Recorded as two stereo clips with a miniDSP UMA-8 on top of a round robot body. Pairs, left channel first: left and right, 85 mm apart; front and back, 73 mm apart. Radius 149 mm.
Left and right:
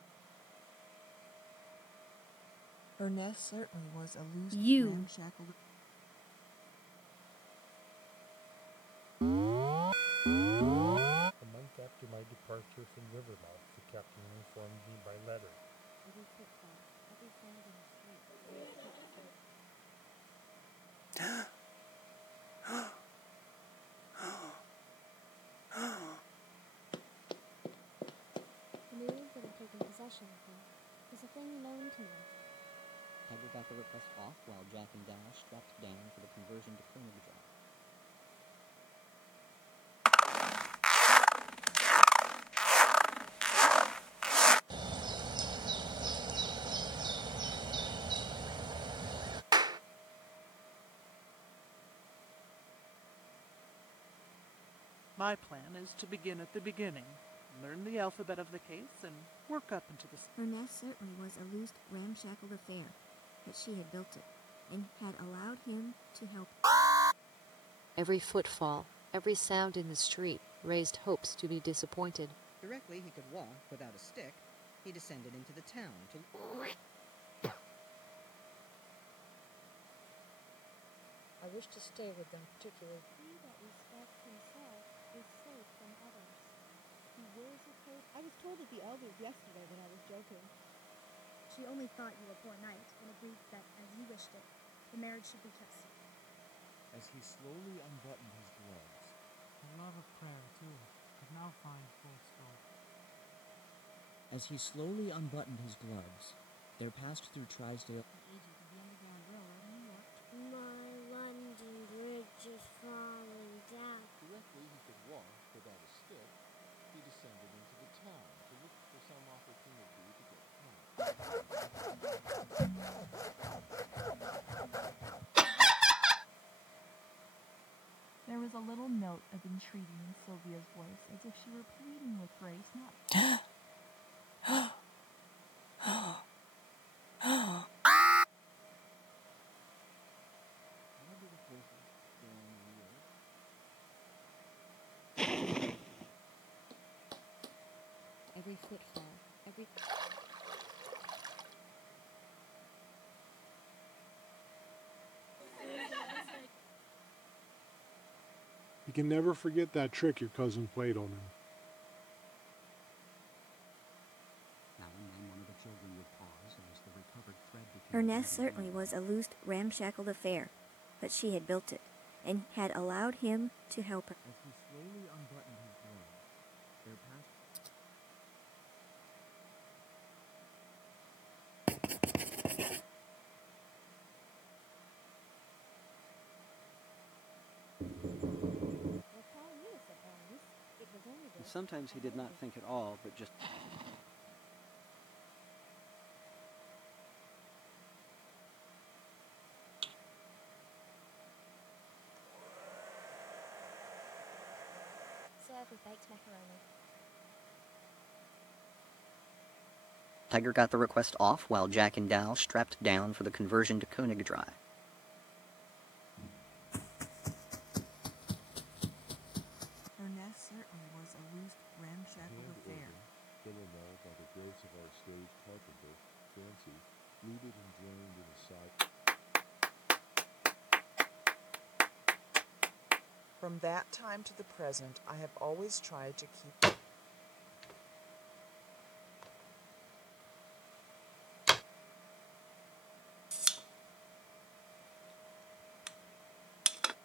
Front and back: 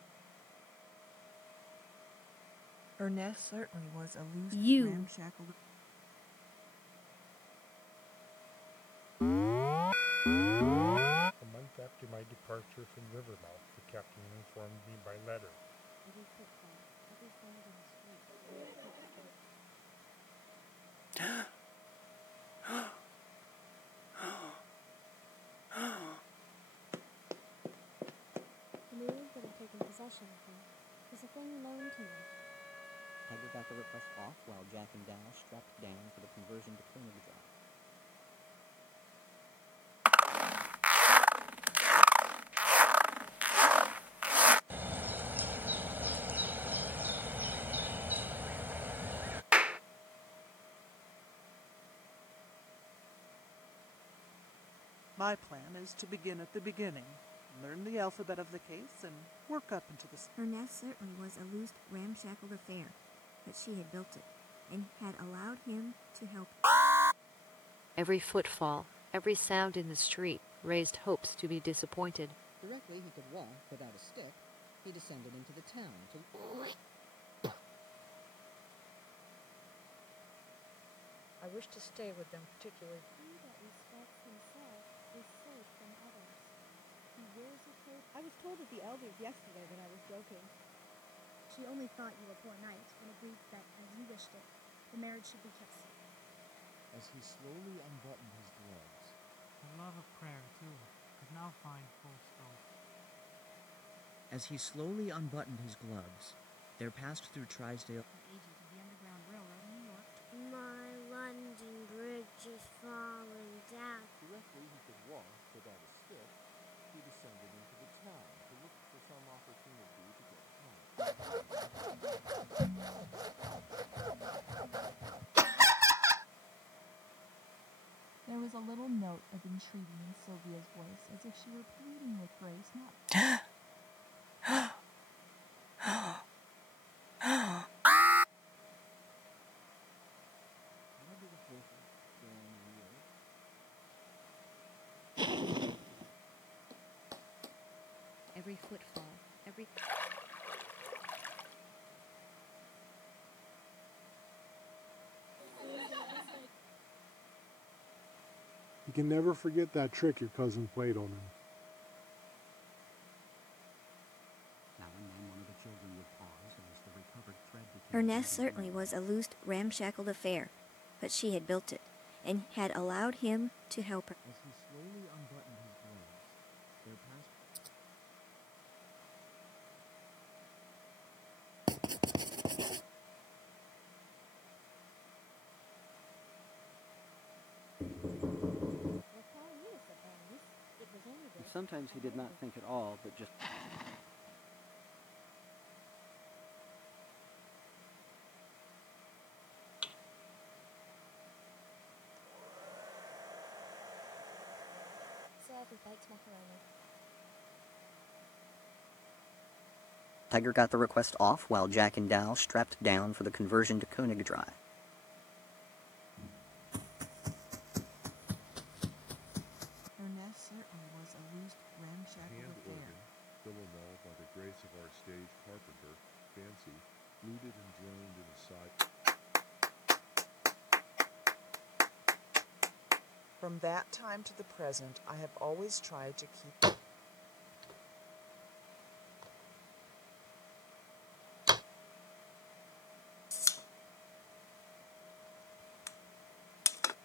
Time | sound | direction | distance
3.0 | a woman speaking | 105° left | ?
4.5 | a woman speaking | 35° left | ?
9.2 | an alarm | 70° right | ?
11.4 | a man speaking | 75° right | ?
16.1 | a woman speaking | 160° right | ?
18.3 | laughter | 130° left | ?
21.1 | a gasp | 55° left | ?
26.9 | running footsteps | 125° left | ?
28.9 | a woman speaking | 135° right | ?
31.8 | a flute | 95° right | ?
33.3 | a man speaking | 120° right | ?
40.0 | a zipper | 155° left | ?
44.7 | a bird | 115° right | ?
49.5 | a clap | 110° right | ?
55.2 | a woman speaking | 155° right | ?
60.4 | a woman speaking | 130° left | ?
66.6 | an alarm | 130° right | ?
68.0 | a woman speaking | 115° right | ?
72.6 | a man speaking | 175° left | ?
76.3 | throat clearing | 165° left | ?
81.4 | a woman speaking | 75° left | ?
83.2 | a woman speaking | 170° right | ?
88.1 | a woman speaking | 120° right | ?
91.5 | a woman speaking | 140° left | ?
96.9 | a man speaking | 150° left | ?
99.6 | a man speaking | 75° left | ?
104.3 | a man speaking | 100° left | ?
108.1 | a woman speaking | 90° left | ?
110.3 | singing | 90° left | ?
114.2 | a man speaking | 125° right | ?
121.0 | scissors | 145° left | ?
125.4 | laughter | 170° right | ?
128.3 | a woman speaking | 165° left | ?
133.1 | a gasp | 100° left | ?
137.8 | an alarm | 150° right | ?
141.0 | a man speaking | 125° right | ?
145.2 | a zipper | 175° left | ?
146.7 | hammering | 135° right | ?
148.3 | a woman speaking | 95° left | ?
149.8 | a splash | 60° right | ?
155.4 | laughter | 170° left | ?
158.9 | a man speaking | straight behind | ?
164.8 | a man speaking | 130° left | ?
167.9 | a woman speaking | 80° right | ?
174.2 | a man speaking | 155° right | ?
177.6 | scissors | 170° right | ?
181.7 | writing | 165° right | ?
187.8 | knocking | 105° right | ?
189.1 | a woman speaking | 155° right | ?
191.4 | a man speaking | 175° left | ?
193.4 | a zipper | 80° right | ?
199.8 | a thud | 105° right | ?
202.2 | a hair dryer | 145° right | ?
205.4 | a woman speaking | 170° right | ?
210.3 | a man speaking | 20° right | ?
216.2 | footsteps | 155° left | ?
220.0 | a woman speaking | 150° left | ?
222.2 | a man speaking | 85° left | ?
228.8 | a clap | 160° right | ?
233.4 | a woman speaking | 140° right | ?
236.6 | a door slam | straight behind | ?
243.3 | a pop | 10° right | ?